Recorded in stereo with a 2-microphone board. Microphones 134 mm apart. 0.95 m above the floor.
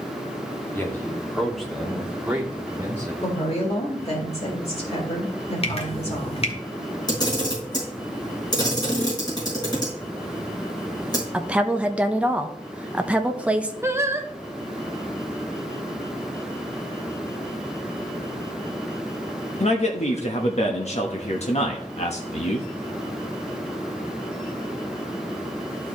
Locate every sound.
0.7 s a man speaking: 20° left (ahead or behind), 1.9 m; by 3.1 s 25° right (ahead or behind), 2.5 m
3.2 s a woman speaking: 50° left (ahead or behind), 3 m
5.6 s dripping: 45° left (ahead or behind), 1.3 m
7.1 s a camera shutter: 30° left (ahead or behind), 4.5 m
11.3 s a woman speaking: 10° right (ahead or behind), 0.8 m
13.8 s singing: 20° right (ahead or behind), 0.8 m
19.6 s a man speaking: 55° left (ahead or behind), 1.1 m